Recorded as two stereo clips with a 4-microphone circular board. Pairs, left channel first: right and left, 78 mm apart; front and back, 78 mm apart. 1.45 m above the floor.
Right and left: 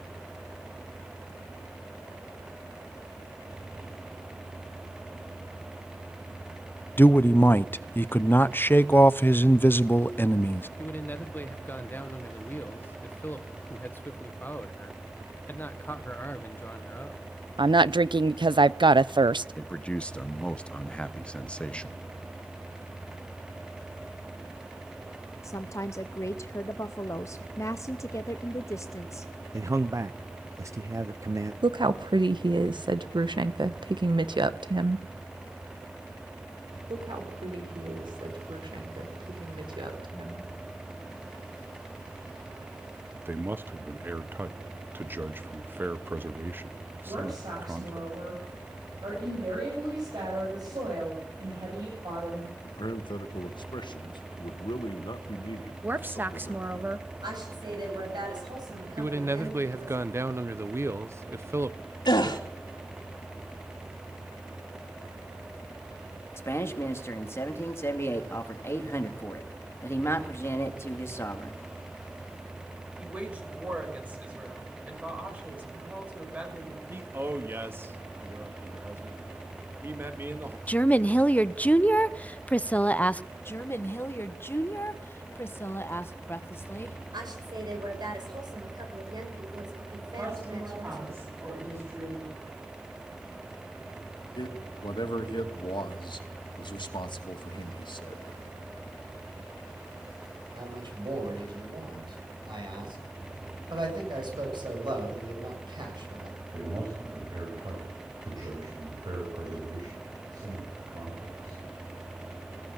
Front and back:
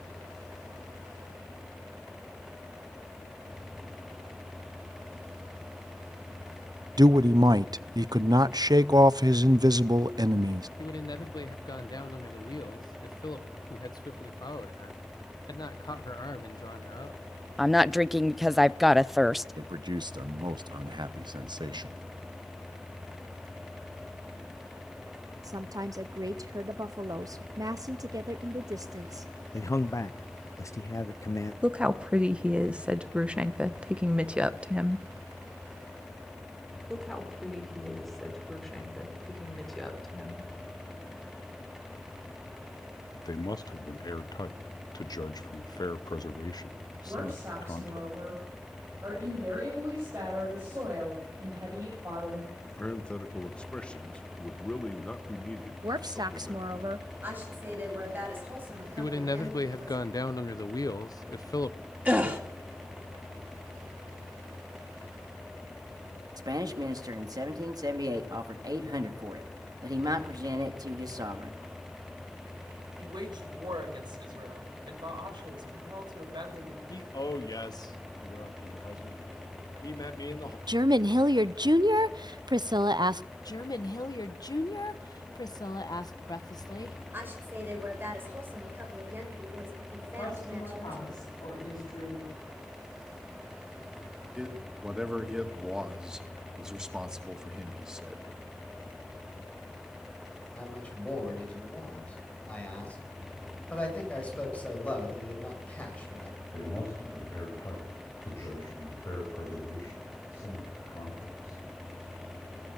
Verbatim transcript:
Do what he might, he could not shake off his invisible enemies. He would inevitably have gone down under the wheels if Philip, who had swiftly followed her, had not caught her arm and drawn her up. I'm not drinking because I've got a thirst. It produced a most unhappy sensation. Sometimes a great herd of buffaloes, massing together in the distance. They hung back, lest he have a command. Look how pretty he is, said Grushenka, taking Mitya up to him. Look how pretty he is, said Grushenka, taking Mitya up to him. They must have been airtight, to judge from fair preservation. Work socks, moreover, are invariably scour the soil in heavy plodding. Parenthetical expressions would really not be needed. Warp stocks, moreover. I should say they were about as wholesome. He would inevitably have gone down under the wheels if Philip... Spanish minister in seventeen seventy-eight offered eight hundred for it, that he might present it to his sovereign. He waged war against Israel, and brought obstacles to call to abandon the deep. Oh, yes. He met me in the... German Hilliard Junior? Priscilla asked. German Hilliard Junior? Priscilla asked breathlessly. I should say they were about as wholesome a couple of young people as the Confederates. It, whatever it was, was responsible for him, he said. How much more than it was? I asked. But I think I spoke so low that he did not catch that. They want to compare the heart to judge from fair preservation.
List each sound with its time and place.
7.0 s a man speaking: 150° right, 0.6 m
10.8 s a man speaking: 25° right, 1.5 m
17.6 s a woman speaking: 90° left, 0.5 m
19.6 s a man speaking: 165° right, 1.1 m
25.4 s a woman speaking: 140° right, 0.6 m
29.5 s a man speaking: 45° left, 0.6 m
31.6 s a woman speaking: 105° left, 1.1 m
36.9 s a woman speaking: 90° left, 4.5 m
43.1 s a man speaking: 25° left, 1.0 m
47.0 s a woman speaking: 125° left, 8 m
52.6 s a man speaking: 75° right, 1.4 m
55.8 s a woman speaking: 155° left, 1.3 m
57.2 s a woman speaking: 115° left, 10 m
59.0 s a man speaking: 35° left, 0.8 m
62.0 s a gasp: 110° right, 2.5 m
66.4 s a man speaking: 145° right, 2 m
73.0 s a woman speaking: 160° left, 6 m
76.9 s a man speaking: 30° left, 1.7 m
80.7 s a woman speaking: 160° right, 0.6 m
83.5 s a woman speaking: 30° right, 1.5 m
87.1 s a woman speaking: 115° left, 7 m
90.1 s a woman speaking: 30° left, 9.5 m
94.4 s a man speaking: 100° right, 2.5 m
100.5 s a man speaking: 70° left, 7.5 m
106.4 s a man speaking: 60° left, 7 m